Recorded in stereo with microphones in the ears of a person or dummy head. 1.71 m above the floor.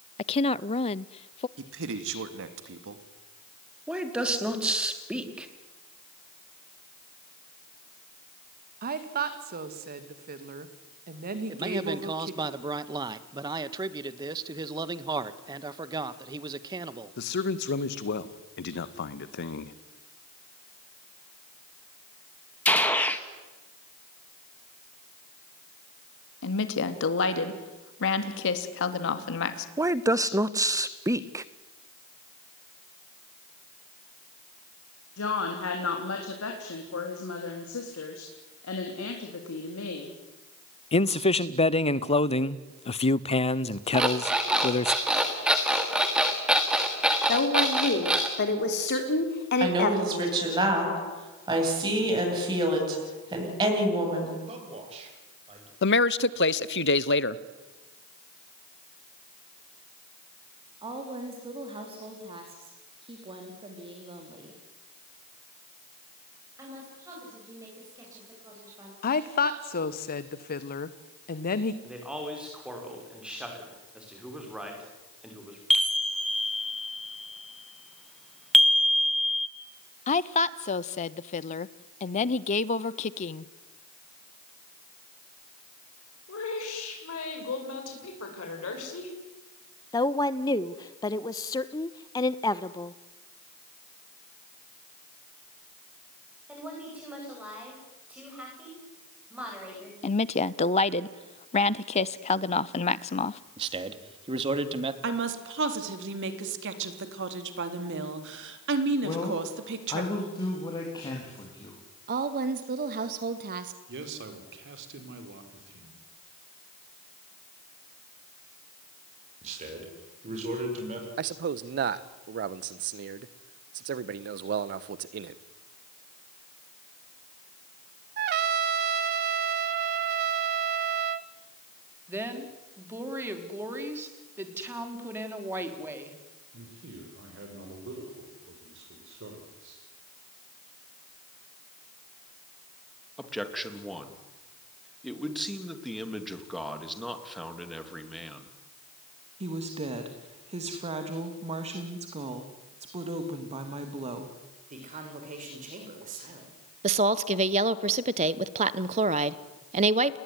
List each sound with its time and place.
0.2 s a woman speaking: 30° left (ahead or behind), 0.7 m
1.6 s a man speaking: 65° right (ahead or behind), 2.5 m
3.9 s a woman speaking: 10° right (ahead or behind), 4.5 m
8.8 s a woman speaking: 45° right (ahead or behind), 2.5 m
11.5 s a man speaking: 25° right (ahead or behind), 1.6 m
17.2 s a man speaking: 55° left (ahead or behind), 1.8 m
22.6 s a gunshot: 10° left (ahead or behind), 1.6 m
26.4 s a woman speaking: 75° left (ahead or behind), 2.5 m
29.8 s a woman speaking: 15° right (ahead or behind), 0.9 m
35.2 s a woman speaking: 75° left (ahead or behind), 3.5 m
40.9 s a man speaking: 30° left (ahead or behind), 0.8 m
43.9 s an alarm clock: centre (ahead or behind), 1.5 m
47.3 s a woman speaking: 50° left (ahead or behind), 4 m
49.6 s a woman speaking: 25° right (ahead or behind), 10 m
54.5 s a man speaking: 35° right (ahead or behind), 8.5 m
55.8 s a man speaking: 65° left (ahead or behind), 0.9 m
60.8 s a woman speaking: 25° right (ahead or behind), 4 m
66.6 s a woman speaking: 20° right (ahead or behind), 8 m
69.0 s a woman speaking: 45° left (ahead or behind), 1.6 m
71.8 s a man speaking: centre (ahead or behind), 6 m
75.7 s a chime: centre (ahead or behind), 1.1 m
80.1 s a woman speaking: 40° left (ahead or behind), 1.1 m
86.3 s a woman speaking: 85° left, 7.5 m
89.9 s a woman speaking: 20° left (ahead or behind), 1.2 m
96.5 s a woman speaking: 5° right (ahead or behind), 10 m
100.0 s a woman speaking: 35° left (ahead or behind), 0.9 m
103.6 s a man speaking: 30° right (ahead or behind), 2.5 m
105.0 s a woman speaking: 70° right (ahead or behind), 4 m
109.0 s a man speaking: 20° left (ahead or behind), 3.5 m
112.1 s a woman speaking: 50° right (ahead or behind), 1.9 m
113.9 s a man speaking: 65° right (ahead or behind), 5 m
119.4 s a man speaking: 40° right (ahead or behind), 7 m
121.2 s a man speaking: 45° right (ahead or behind), 0.9 m
128.2 s a trumpet: 40° right (ahead or behind), 0.6 m
132.1 s a woman speaking: 10° right (ahead or behind), 4 m
136.5 s a man speaking: 70° right (ahead or behind), 5.5 m
143.2 s a man speaking: centre (ahead or behind), 3 m
149.4 s a woman speaking: 30° right (ahead or behind), 3 m
154.7 s a man speaking: 40° right (ahead or behind), 6 m
156.8 s a woman speaking: 40° right (ahead or behind), 1.2 m